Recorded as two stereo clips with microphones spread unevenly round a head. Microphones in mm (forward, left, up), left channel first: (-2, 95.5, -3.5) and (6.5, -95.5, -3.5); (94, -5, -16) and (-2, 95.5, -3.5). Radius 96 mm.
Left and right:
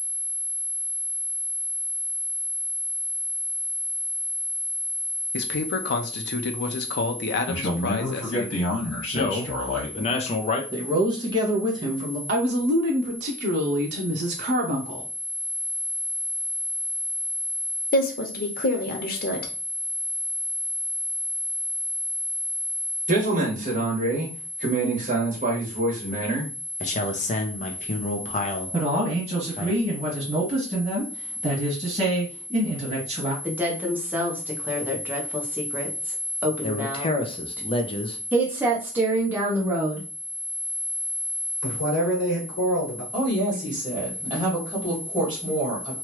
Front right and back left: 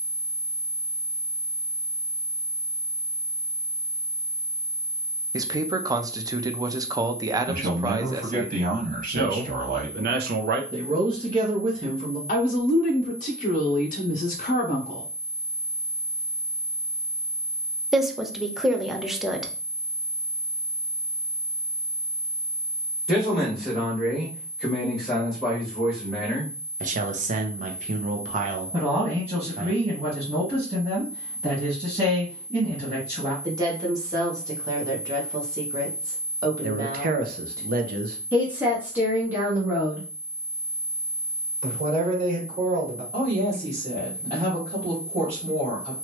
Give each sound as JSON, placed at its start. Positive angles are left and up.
{"t": 5.3, "sound": "a man speaking", "azimuth_deg": 80, "distance_m": 0.6}
{"t": 7.5, "sound": "a man speaking", "azimuth_deg": 120, "distance_m": 1.7}
{"t": 9.1, "sound": "a man speaking", "azimuth_deg": 150, "distance_m": 0.6}
{"t": 10.7, "sound": "a man speaking", "azimuth_deg": -155, "distance_m": 0.8}
{"t": 12.3, "sound": "a woman speaking", "azimuth_deg": -75, "distance_m": 0.7}
{"t": 17.9, "sound": "a woman speaking", "azimuth_deg": 45, "distance_m": 0.8}
{"t": 23.1, "sound": "a man speaking", "azimuth_deg": -140, "distance_m": 1.6}
{"t": 26.8, "sound": "a man speaking", "azimuth_deg": 140, "distance_m": 0.7}
{"t": 28.7, "sound": "a man speaking", "azimuth_deg": -145, "distance_m": 1.9}
{"t": 33.4, "sound": "a woman speaking", "azimuth_deg": -165, "distance_m": 0.8}
{"t": 36.6, "sound": "a man speaking", "azimuth_deg": 155, "distance_m": 0.5}
{"t": 38.3, "sound": "a woman speaking", "azimuth_deg": -165, "distance_m": 0.7}
{"t": 41.6, "sound": "a man speaking", "azimuth_deg": 115, "distance_m": 1.4}
{"t": 43.1, "sound": "a woman speaking", "azimuth_deg": -155, "distance_m": 1.6}